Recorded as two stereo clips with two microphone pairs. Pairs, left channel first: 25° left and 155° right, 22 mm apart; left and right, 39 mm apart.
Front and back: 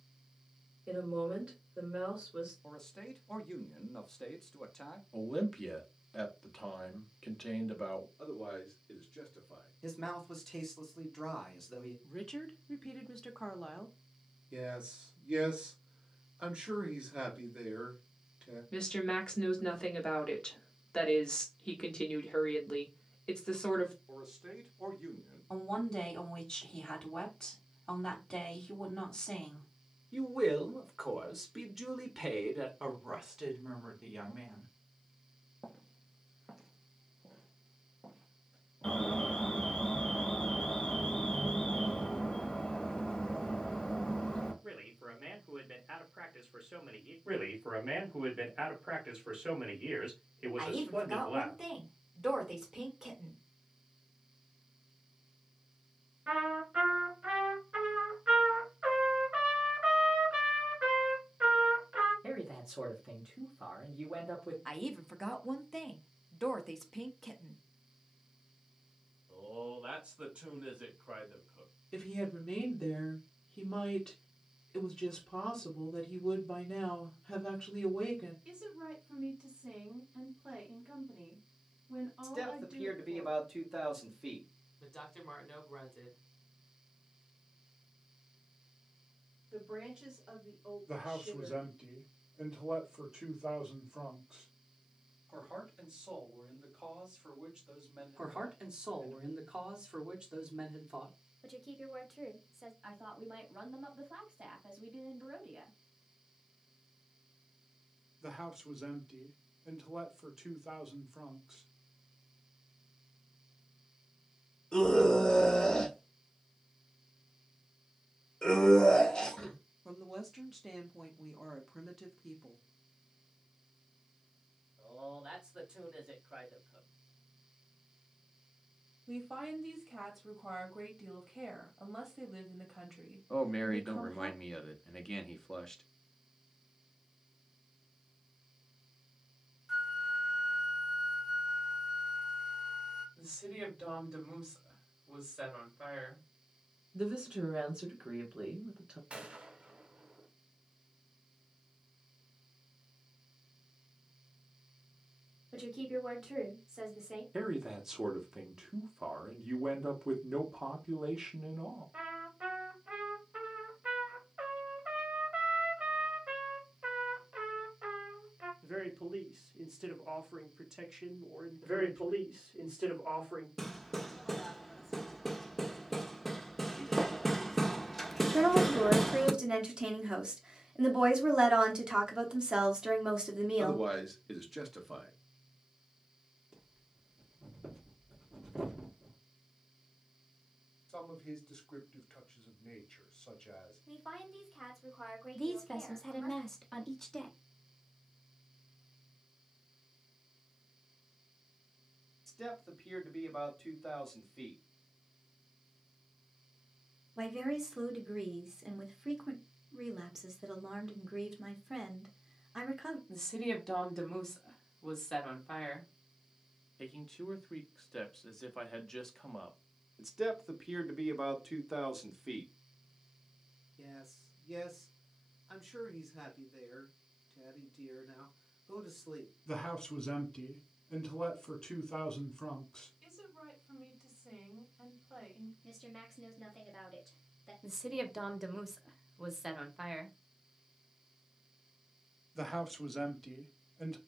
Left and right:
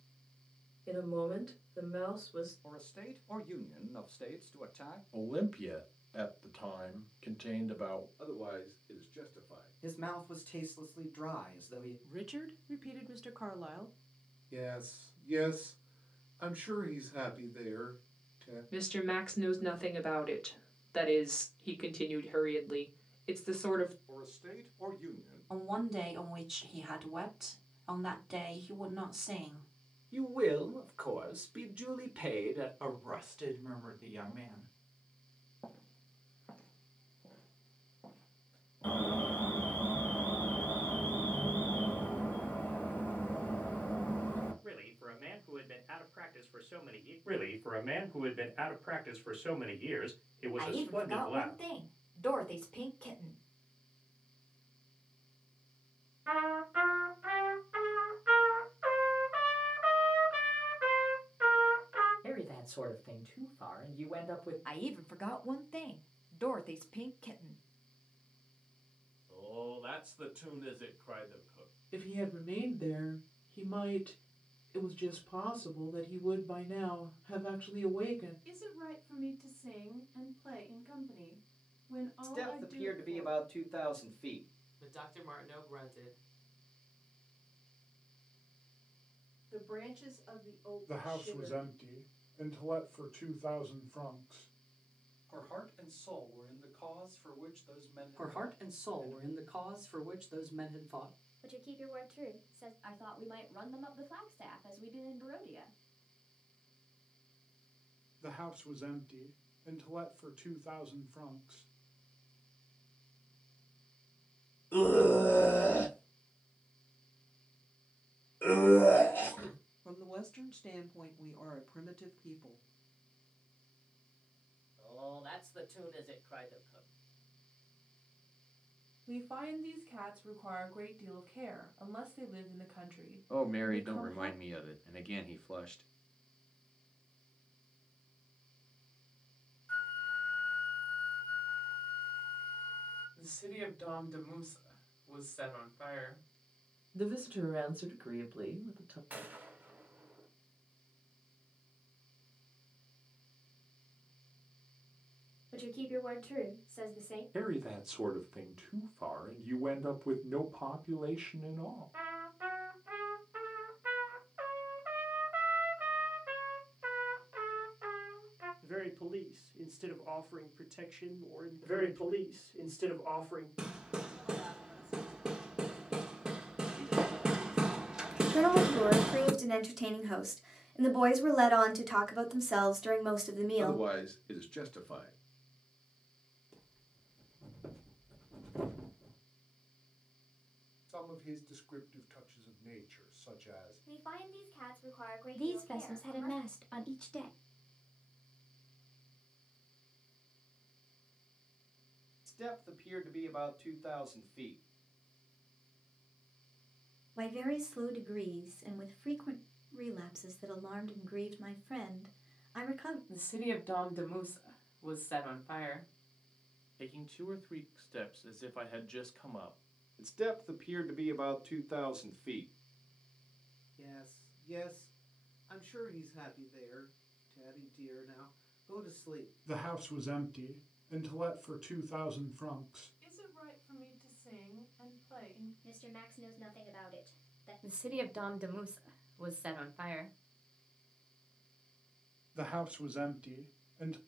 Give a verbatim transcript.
In a moment, the mouse was for a state or union of states to attack. Olympia, at the time, contained about, otherwise it is justified. His mouth was tastelessly dry, as though he... Richard? Repeated Mister Carlyle. Yes, yes. I'm sure he's happy there. Ted. Mister Max knows nothing about it. That is, he continued hurriedly, it's the sort of... For a state or union. On one day on which he had wept, on that day he would not sing. You will, of course, be duly paid at... Arrested, murmured the young man. Really, for a man who had been out of practice for so many years... Really, for a man who had been out of practice for so many years, it was I a splendid laugh. I even forgot one thing. Dorothy's pink kitten. Carry that sort of thing too far, and you end up with... I even forgot one thing. Dorothy's pink kitten. Oh, that's the tune, is it? Cried the cook. If he had remained there, he might... It was just possible that he would by now have actually awakened. Is it right for me to sing and play in company when all Its depth I appeared to be for... about two thousand feet? But Doctor Martineau grunted. The branches of the oak The house shivered. was empty, and to let for two thousand francs. Her heart and soul were in the cause for which those men had Her fought. heart and soul were in the cause for which those men had fought. But you keep your word true. Says I thought we might run them up the Flagstaff as we did in Barodia. The house was empty, and to let for two thousand francs. From the Western standpoint, we are a primitive people. Oh, that's the tune, is it? Cried the cook. We find these cats require a great deal of care, unless they live in the country. Oh, Mary, they don't remind me of it. And again he flushed. The city of Dom de Musa was set on fire. The visitor answered agreeably with a tough... But you keep your word true, says the saint. Carry that sort of thing too far, and you end up with no population at all. The very police, instead of offering protection or... The very police, instead of offering... Colonel McClure proved an entertaining host, and the boys were led on to talk about themselves during most of the meal. Otherwise, it is justified. Some of his descriptive touches of nature, such as... We find these cats require great deal of care. These vessels had a mast on each deck. Its depth appeared to be about two thousand feet. By very slow degrees, and with frequent relapses that alarmed and grieved my friend, I recovered. The city of Dom de Musa was set on fire. Taking two or three steps as if I had just come up. Its depth appeared to be about two thousand feet. Yes, yes. I'm sure he's happy there. Taddy dear, now go to sleep. The house was empty, and to let for two thousand francs. Is it right for me to sing and play? Mister Max knows nothing about it. That the city of Dom de Musa was set on fire. The house was empty, and...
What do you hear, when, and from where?
0.9 s a woman speaking: straight behind, 2.5 m
2.6 s a man speaking: 65° left, 0.7 m
5.1 s a man speaking: 45° left, 0.8 m
8.2 s a man speaking: 85° left, 1.3 m
9.8 s a man speaking: 100° left, 1.3 m
12.0 s a woman speaking: 10° right, 0.7 m
14.5 s a man speaking: 135° right, 1.9 m
18.7 s a woman speaking: 25° left, 0.9 m
24.1 s a man speaking: 150° right, 0.9 m
25.5 s a woman speaking: 20° right, 0.9 m
30.1 s a man speaking: 85° right, 0.7 m
32.8 s a woman speaking: 155° right, 1.3 m
35.6 s footsteps: 45° left, 0.6 m; by 39.8 s 165° left, 2.5 m
38.8 s an alarm: 70° left, 1.1 m
44.6 s a man speaking: 140° right, 0.9 m
47.2 s a man speaking: 165° right, 1.5 m
50.6 s a woman speaking: 150° left, 1.8 m
56.3 s a trumpet: 145° right, 2 m
62.2 s a man speaking: 165° left, 1.2 m
64.7 s a woman speaking: 105° left, 0.7 m
69.3 s a man speaking: 155° right, 2 m
71.9 s a woman speaking: 85° left, 1.2 m
78.5 s a woman speaking: 170° left, 1.8 m
82.2 s a man speaking: 150° left, 1.2 m
84.8 s a man speaking: 15° right, 1.2 m
89.5 s a woman speaking: 155° right, 1.4 m
90.9 s a man speaking: 165° left, 1.5 m
95.3 s a man speaking: 160° left, 2.5 m
98.2 s a man speaking: 165° right, 1.0 m
101.4 s a woman speaking: 60° right, 0.7 m
102.8 s a woman speaking: 155° right, 2 m
108.2 s a man speaking: 115° right, 0.8 m
114.7 s a scream: 85° left, 1.3 m
119.8 s a woman speaking: 130° left, 0.6 m
124.8 s a man speaking: 170° left, 2 m
129.1 s a woman speaking: 85° right, 1.2 m
133.3 s a man speaking: 50° left, 0.6 m
139.7 s a flute: 135° left, 0.7 m
143.2 s a woman speaking: 165° left, 2.5 m
146.9 s a woman speaking: 130° right, 1.6 m
149.1 s a gunshot: 135° right, 0.7 m
155.5 s a woman speaking: 150° left, 1.8 m
157.3 s a man speaking: 160° right, 0.7 m
161.9 s a trumpet: 135° right, 1.0 m
168.6 s a man speaking: 140° right, 0.8 m
171.6 s a man speaking: 175° left, 2 m
173.6 s hammering: 40° right, 0.5 m
178.3 s a woman speaking: 170° right, 1.0 m
183.6 s a man speaking: 130° left, 0.8 m
186.5 s breathing: 175° left, 1.4 m
190.9 s a man speaking: 5° right, 1.0 m
193.9 s a woman speaking: 120° left, 1.8 m
195.3 s a woman speaking: 60° left, 0.9 m
202.3 s a man speaking: 20° right, 1.2 m
207.2 s a woman speaking: 130° right, 0.9 m
213.1 s a woman speaking: 95° left, 1.4 m
216.8 s a man speaking: 45° left, 0.7 m
220.0 s a man speaking: 90° right, 0.6 m
223.8 s a man speaking: 120° left, 1.0 m
229.5 s a man speaking: 10° right, 1.3 m
233.0 s a woman speaking: 135° left, 1.8 m
235.6 s a woman speaking: 105° left, 1.3 m
237.6 s a woman speaking: 80° right, 0.7 m
242.3 s a man speaking: 55° right, 0.7 m